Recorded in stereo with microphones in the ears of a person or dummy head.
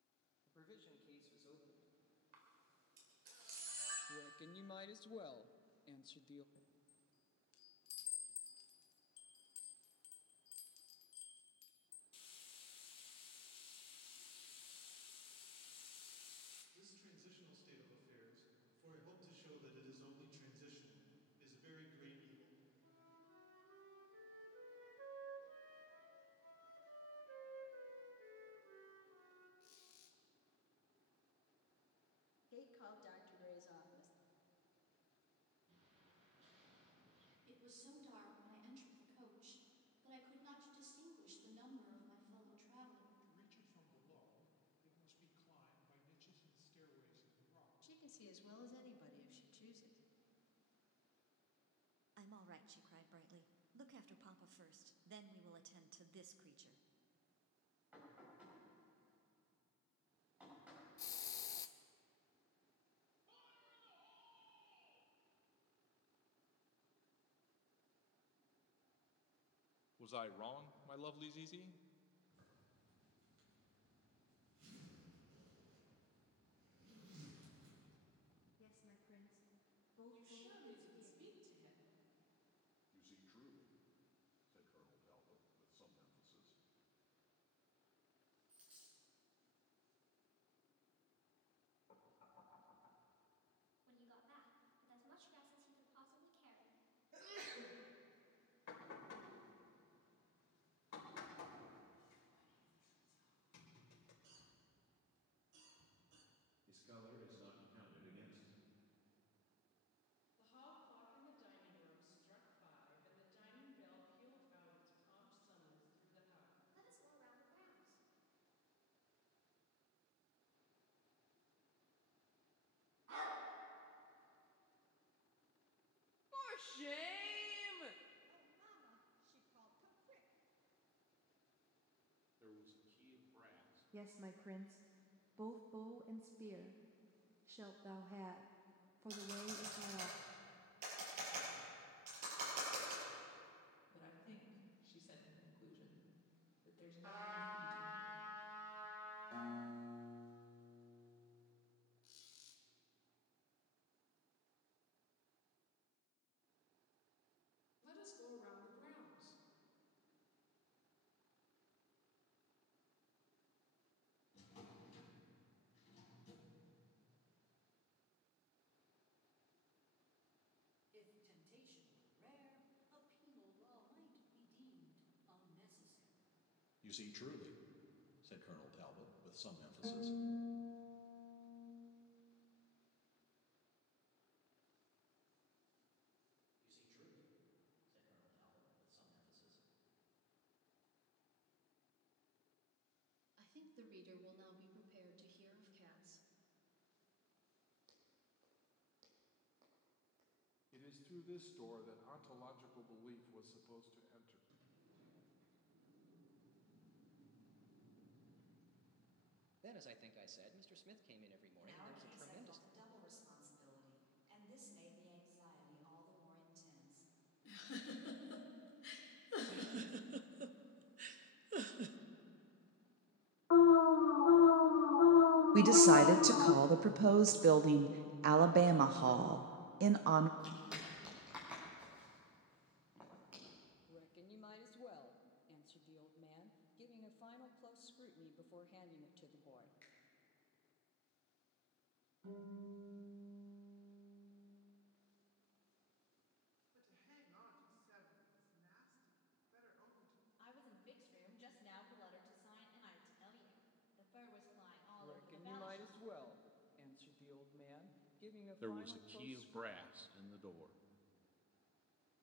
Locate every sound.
0.5 s a man speaking: 10° left (ahead or behind), 0.9 m; by 2.2 s 40° left (ahead or behind), 3 m
2.3 s a camera shutter: 50° right (ahead or behind), 3 m
4.1 s a woman speaking: 25° left (ahead or behind), 0.6 m
6.5 s a chime: 70° left (ahead or behind), 1.4 m
12.1 s frying: 30° left (ahead or behind), 1.2 m
16.7 s a man speaking: 50° right (ahead or behind), 5 m
22.8 s a flute: 70° right (ahead or behind), 2.5 m
29.6 s a squeak: 60° left (ahead or behind), 1.3 m
32.5 s a woman speaking: 65° left (ahead or behind), 2.0 m
35.7 s an explosion: 35° right (ahead or behind), 4.5 m
37.5 s a woman speaking: 40° right (ahead or behind), 4 m
43.2 s a man speaking: 45° left (ahead or behind), 3.5 m
47.8 s a woman speaking: 85° left, 1.8 m
52.2 s a woman speaking: 60° right (ahead or behind), 0.8 m
57.9 s knocking: 10° right (ahead or behind), 6.5 m
61.0 s a hiss: 20° left (ahead or behind), 0.6 m
63.3 s a man speaking: 25° right (ahead or behind), 5.5 m
70.0 s a man speaking: 35° left (ahead or behind), 0.6 m
72.3 s a zipper: 75° right (ahead or behind), 7 m
78.6 s a woman speaking: 65° left (ahead or behind), 1.8 m
80.1 s a woman speaking: 70° right (ahead or behind), 4.5 m
82.9 s a man speaking: 10° left (ahead or behind), 1.7 m
88.5 s a dropped coin: 10° right (ahead or behind), 6.5 m
91.9 s knocking: 40° left (ahead or behind), 4 m
93.9 s a woman speaking: 80° right, 2.5 m
97.1 s a sneeze: 50° right (ahead or behind), 3.5 m
98.7 s knocking: 70° left (ahead or behind), 3.5 m
104.2 s a cough: 65° right (ahead or behind), 5.5 m
106.7 s a man speaking: 40° right (ahead or behind), 3 m
110.4 s a woman speaking: 45° left (ahead or behind), 4.5 m
116.7 s a woman speaking: 80° right, 6 m
123.1 s a dog barking: 70° right (ahead or behind), 5.5 m
126.3 s a shout: 5° left (ahead or behind), 0.7 m
128.3 s a woman speaking: 40° right (ahead or behind), 1.1 m
132.4 s a man speaking: 15° right (ahead or behind), 3 m
133.9 s a woman speaking: 15° right (ahead or behind), 0.8 m
139.1 s typing on a keyboard: 50° right (ahead or behind), 8 m
143.9 s a woman speaking: 40° left (ahead or behind), 5 m
147.0 s a trumpet: 15° right (ahead or behind), 3.5 m
149.3 s a guitar: 30° right (ahead or behind), 2.5 m
152.0 s a squeak: 75° left (ahead or behind), 2.5 m
157.8 s a woman speaking: 55° left (ahead or behind), 5 m
164.3 s a drawer: 40° left (ahead or behind), 4 m
170.9 s a man speaking: 10° right (ahead or behind), 3 m
176.8 s a man speaking: 40° left (ahead or behind), 1.2 m
179.8 s a guitar: 5° right (ahead or behind), 4 m
186.6 s a man speaking: 40° right (ahead or behind), 7.5 m
193.4 s a woman speaking: 50° right (ahead or behind), 1.8 m
197.9 s footsteps: 60° right (ahead or behind), 2.5 m; by 201.5 s 30° right (ahead or behind), 6 m
200.7 s a man speaking: 10° left (ahead or behind), 1.5 m
204.5 s a sliding door: 80° right, 7.5 m
209.6 s a man speaking: 45° right (ahead or behind), 0.9 m
211.6 s a woman speaking: 35° right (ahead or behind), 5.5 m
217.4 s a giggle: 70° left (ahead or behind), 2.0 m
219.5 s a giggle: 35° right (ahead or behind), 0.6 m
223.5 s an alarm: 55° left (ahead or behind), 0.6 m
225.5 s a woman speaking: 55° right (ahead or behind), 0.6 m
230.4 s footsteps: 5° right (ahead or behind), 4 m; by 233.6 s 10° right (ahead or behind), 6 m
233.9 s a woman speaking: 30° left (ahead or behind), 1.1 m
239.8 s a finger snap: 10° left (ahead or behind), 4 m
242.2 s a guitar: 70° right (ahead or behind), 6.5 m
246.7 s a woman speaking: 85° right, 3.5 m
250.4 s a woman speaking: 35° left (ahead or behind), 2.5 m
255.0 s a woman speaking: 5° left (ahead or behind), 1.0 m
258.6 s a man speaking: 10° right (ahead or behind), 0.7 m